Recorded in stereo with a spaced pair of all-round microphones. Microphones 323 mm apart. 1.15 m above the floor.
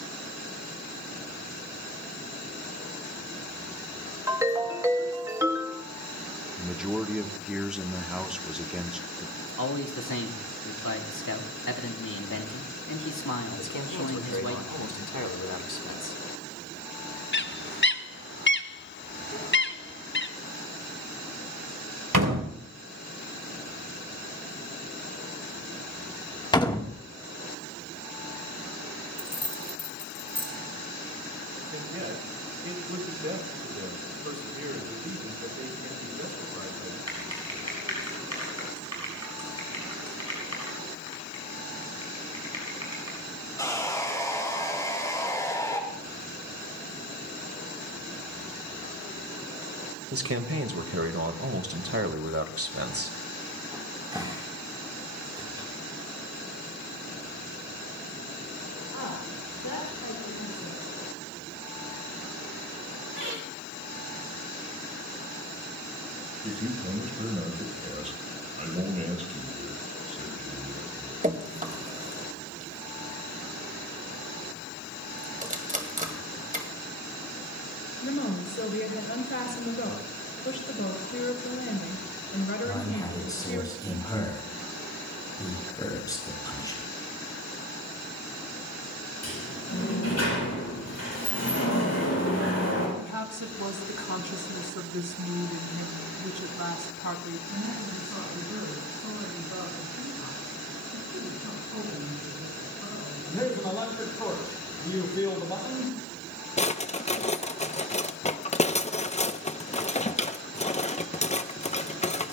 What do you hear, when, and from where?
4.3 s a ringtone: 10° right (ahead or behind), 1.3 m
6.6 s a man speaking: 5° right (ahead or behind), 1.0 m
9.4 s a man speaking: 80° left, 1.9 m
13.6 s a man speaking: 70° left (ahead or behind), 1.5 m
17.3 s a bird: 35° left (ahead or behind), 0.9 m
22.1 s a door slam: 75° right (ahead or behind), 4 m
26.5 s a door slam: 15° left (ahead or behind), 1.5 m
29.2 s keys jangling: 80° left, 3 m
31.7 s a man speaking: 45° right (ahead or behind), 4 m
37.1 s typing on a keyboard: 55° left (ahead or behind), 8 m
43.6 s sawing: 10° left (ahead or behind), 3.5 m
50.1 s a man speaking: 45° right (ahead or behind), 1.7 m
53.7 s a cupboard door: 15° right (ahead or behind), 4 m
58.9 s a woman speaking: 85° left, 3.5 m
63.1 s laughter: 50° right (ahead or behind), 8 m
66.4 s a man speaking: 25° right (ahead or behind), 4.5 m
71.2 s dripping: 25° right (ahead or behind), 1.8 m
78.0 s a woman speaking: 40° left (ahead or behind), 4 m
82.6 s a man speaking: 10° left (ahead or behind), 7.5 m
89.2 s a sliding door: 50° left (ahead or behind), 9 m
93.0 s a woman speaking: 75° right (ahead or behind), 2.5 m
97.5 s a woman speaking: 60° right (ahead or behind), 5.5 m
103.2 s a man speaking: 10° left (ahead or behind), 4 m
106.6 s a drawer: 20° left (ahead or behind), 0.7 m